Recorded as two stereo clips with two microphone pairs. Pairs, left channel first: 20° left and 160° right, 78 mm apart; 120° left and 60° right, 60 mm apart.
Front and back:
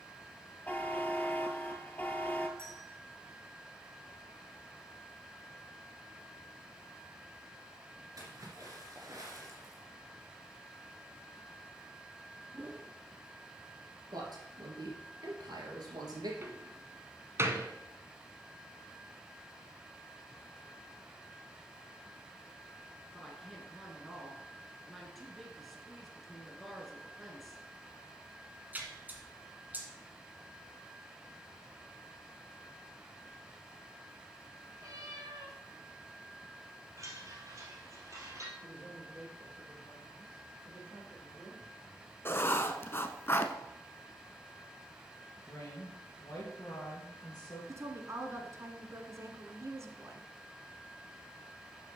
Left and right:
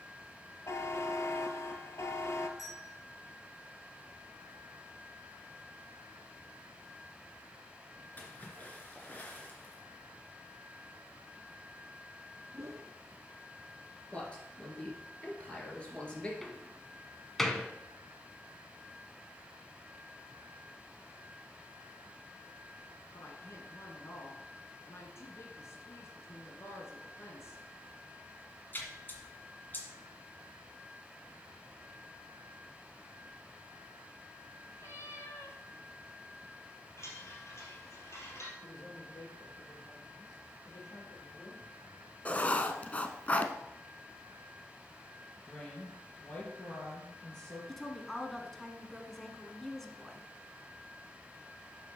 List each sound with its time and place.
0.7 s a buzzer: 85° left, 0.9 m
2.6 s a bell: 145° left, 5.5 m
8.2 s a splash: 175° left, 2 m
12.5 s a whoosh: 90° right, 1.1 m
14.1 s a man speaking: 175° right, 3 m
16.4 s a door slam: 160° right, 1.0 m
23.1 s a woman speaking: 105° left, 2 m
28.7 s a splash: 145° left, 1.6 m
34.8 s a cat meowing: 160° left, 1.6 m
37.0 s a chime: 155° left, 3 m
38.6 s a man speaking: 130° left, 4.5 m
42.2 s writing: 60° left, 0.8 m
45.4 s a woman speaking: 60° left, 3.5 m
47.7 s a woman speaking: 160° right, 1.3 m